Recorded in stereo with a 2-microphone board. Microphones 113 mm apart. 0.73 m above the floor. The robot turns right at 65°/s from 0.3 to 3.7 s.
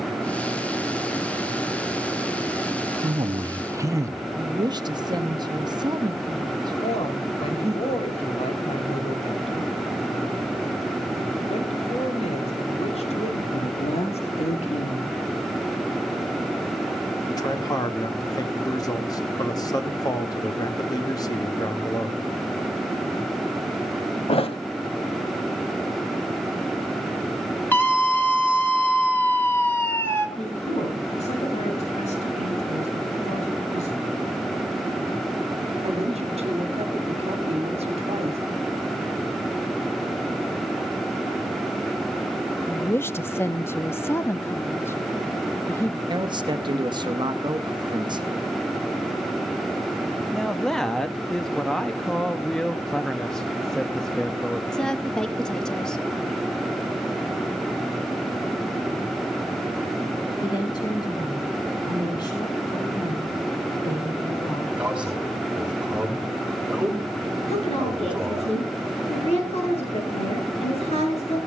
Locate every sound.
3.0 s a man speaking: 80° right, 0.6 m; by 4.2 s 35° right, 0.6 m
4.3 s a woman speaking: 40° right (ahead or behind), 1.0 m
6.8 s a woman speaking: 65° left (ahead or behind), 3 m
13.5 s a woman speaking: 60° left (ahead or behind), 1.4 m
17.3 s a man speaking: 35° left (ahead or behind), 1.4 m
24.3 s a thud: 55° left (ahead or behind), 1.2 m
27.7 s a scream: 20° left (ahead or behind), 3 m
30.4 s a man speaking: 80° left, 7.5 m
35.8 s a woman speaking: 55° right (ahead or behind), 1.9 m
42.7 s a woman speaking: 20° left (ahead or behind), 0.6 m
46.1 s a man speaking: 40° right (ahead or behind), 1.0 m
50.3 s a man speaking: 5° left (ahead or behind), 0.6 m
54.7 s a woman speaking: 5° left (ahead or behind), 1.0 m
60.4 s a woman speaking: 40° left (ahead or behind), 6.5 m
64.8 s a man speaking: 10° right (ahead or behind), 5 m
67.5 s a woman speaking: 65° left (ahead or behind), 9.5 m